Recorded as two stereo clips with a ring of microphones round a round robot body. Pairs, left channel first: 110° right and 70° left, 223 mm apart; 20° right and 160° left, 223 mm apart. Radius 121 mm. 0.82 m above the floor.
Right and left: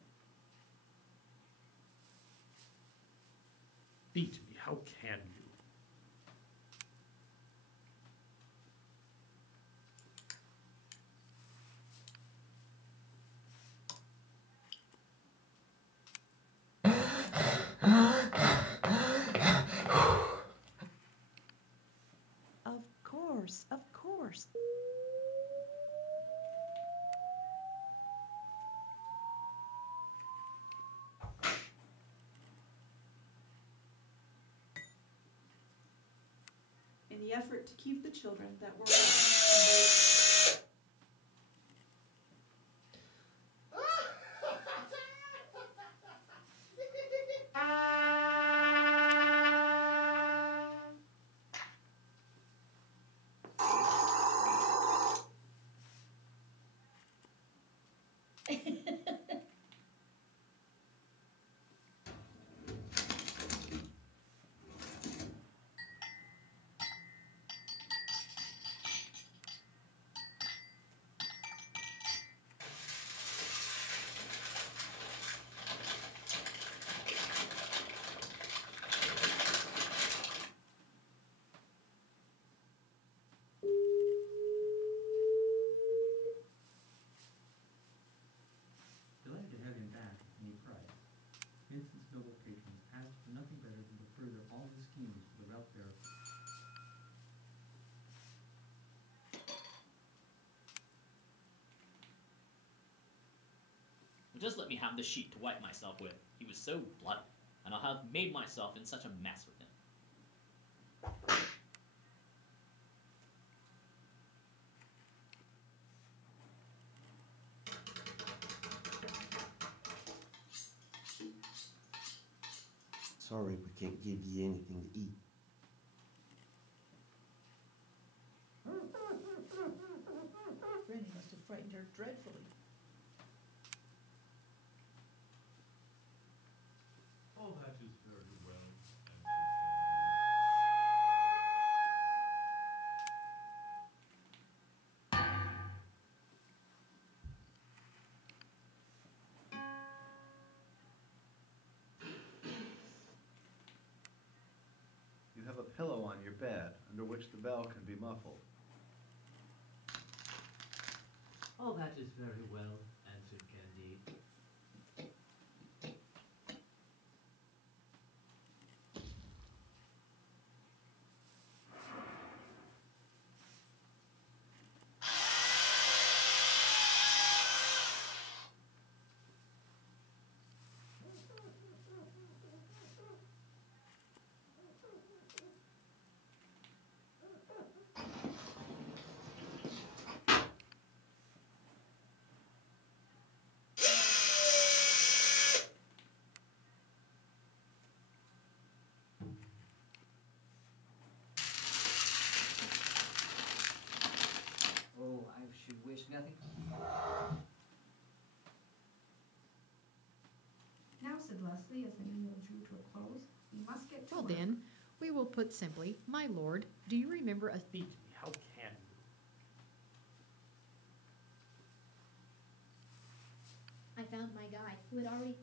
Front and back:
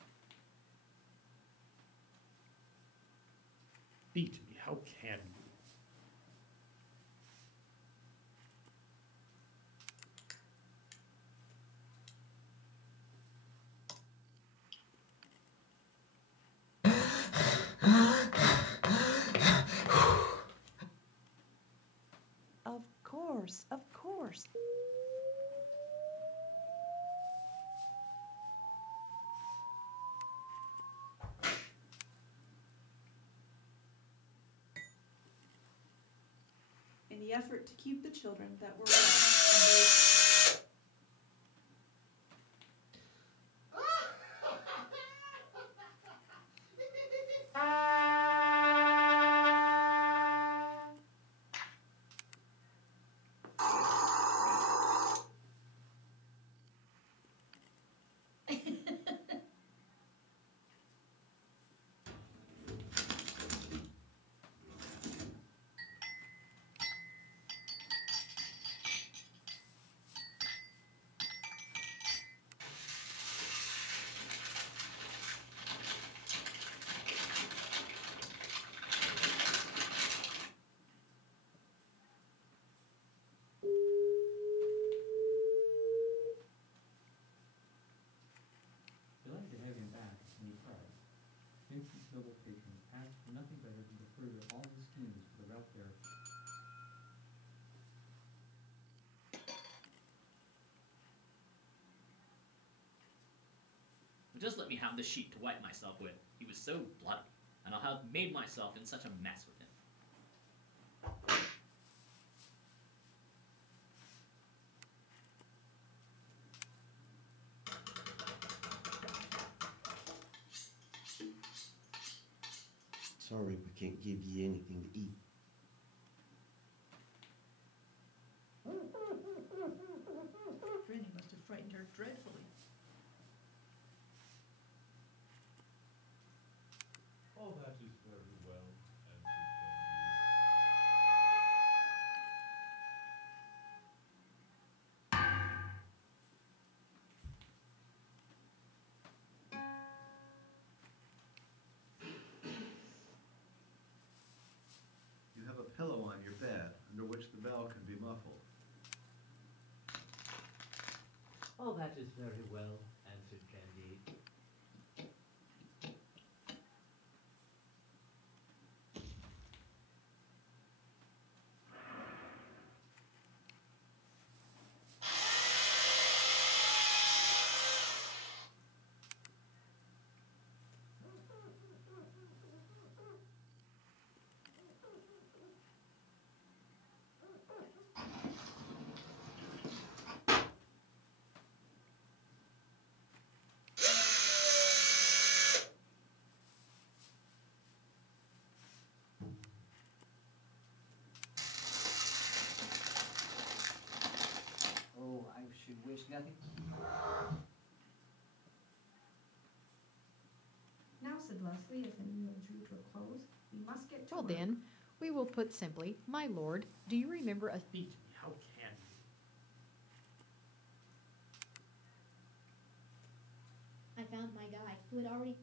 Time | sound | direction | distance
4.2 | a man speaking | 150° right | 0.8 m
10.0 | crushing | 110° right | 0.8 m
16.8 | breathing | 15° right | 0.7 m
22.6 | a woman speaking | 115° right | 0.6 m
24.6 | an explosion | 120° left | 0.9 m
31.2 | a crack | 100° right | 3 m
34.8 | cutlery clinking | 150° right | 0.7 m
37.1 | a woman speaking | 75° right | 2 m
38.9 | a drill | 50° right | 1.6 m
42.9 | laughter | 175° left | 4 m
47.5 | a trumpet | 105° right | 3.5 m
51.5 | a crack | 35° right | 1.2 m
53.4 | a hiss | 130° left | 1.4 m
58.5 | a giggle | 130° left | 1.1 m
62.1 | a cupboard door | 165° right | 1.1 m
65.8 | a clink | 175° left | 4.5 m
72.6 | dishes clattering | 170° left | 4 m
83.6 | an alarm | 170° right | 4 m
89.2 | a man speaking | 90° left | 3 m
96.0 | a clink | straight behind | 3 m
99.3 | a dropped coin | 110° right | 2.5 m
104.3 | a man speaking | 170° right | 1.3 m
111.0 | a crack | 170° left | 1.6 m
117.7 | tapping | 10° left | 2 m
120.3 | cutlery clinking | 110° right | 1.7 m
123.2 | a man speaking | 140° left | 1.2 m
128.7 | a squeak | 90° left | 1.1 m
130.9 | a man speaking | 5° right | 1.9 m
137.3 | a man speaking | 135° right | 3.5 m
139.2 | a flute | 10° right | 0.6 m
145.1 | a thud | 40° right | 1.6 m
147.2 | a thud | 95° left | 1.1 m
149.5 | a guitar | 90° right | 2 m
152.0 | throat clearing | 105° left | 1.8 m
155.3 | a man speaking | 150° left | 1.4 m
159.9 | tearing paper | 60° left | 1.1 m
161.6 | a man speaking | 100° right | 3 m
164.1 | ticking | 10° right | 1.7 m
168.9 | a pop | 120° left | 1.1 m
171.7 | a whoosh | straight behind | 4 m
175.0 | a drill | 140° right | 3 m
181.0 | a squeak | 60° right | 1.4 m
187.9 | footsteps | 160° left | 2 m
190.3 | a clap | 125° right | 1.9 m
193.8 | a drill | 165° right | 1.1 m
199.2 | a cupboard door | 170° right | 3.5 m
201.4 | dishes clattering | 130° right | 0.7 m
204.9 | a man speaking | 105° right | 3.5 m
206.4 | a cat meowing | 135° left | 3 m
211.0 | a woman speaking | 100° right | 3.5 m
214.1 | a woman speaking | 70° left | 0.6 m
217.7 | a man speaking | 150° left | 1.4 m
224.0 | a woman speaking | 150° right | 1.1 m